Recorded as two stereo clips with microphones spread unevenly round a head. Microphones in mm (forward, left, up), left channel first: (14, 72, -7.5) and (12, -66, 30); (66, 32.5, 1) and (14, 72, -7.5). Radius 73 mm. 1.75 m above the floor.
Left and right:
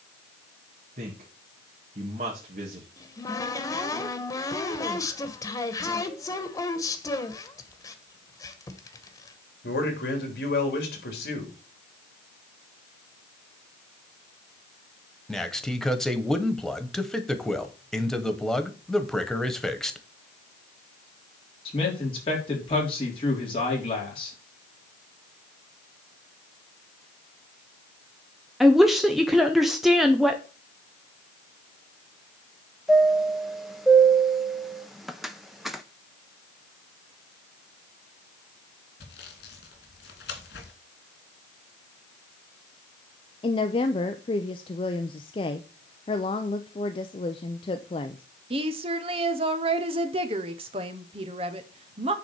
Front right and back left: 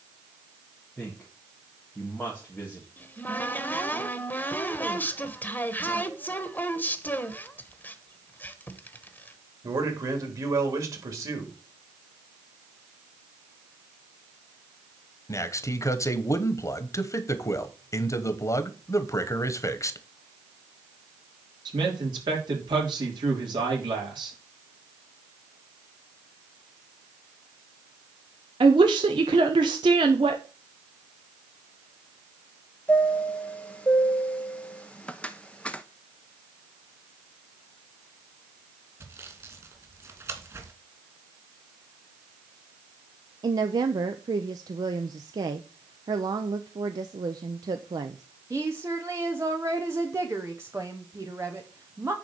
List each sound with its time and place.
1.0 s a man speaking: 115° right, 1.7 m
3.0 s a cupboard door: 15° left, 1.1 m
9.6 s a man speaking: 115° left, 3.5 m
15.3 s a man speaking: straight ahead, 1.2 m
21.6 s a man speaking: 150° left, 3 m
28.6 s a woman speaking: straight behind, 0.7 m
32.9 s a chime: 40° right, 0.7 m
39.0 s sawing: 95° left, 2.5 m
43.4 s a woman speaking: 155° left, 0.6 m
48.5 s a woman speaking: 145° right, 1.1 m